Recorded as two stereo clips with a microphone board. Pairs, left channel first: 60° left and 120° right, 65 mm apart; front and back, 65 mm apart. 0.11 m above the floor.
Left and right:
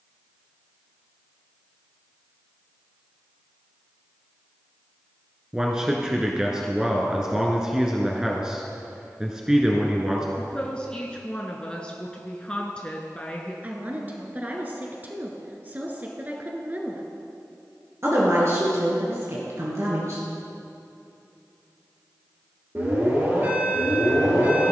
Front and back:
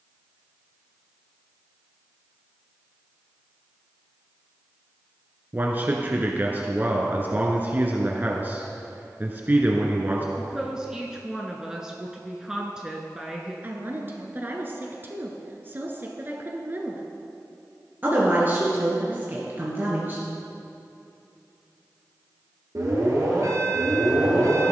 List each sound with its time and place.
5.5 s a man speaking: 170° left, 1.2 m
10.4 s a woman speaking: 115° left, 1.1 m
13.6 s a woman speaking: 160° right, 1.4 m
18.0 s a woman speaking: 130° right, 2.5 m
22.8 s an alarm: 165° right, 4 m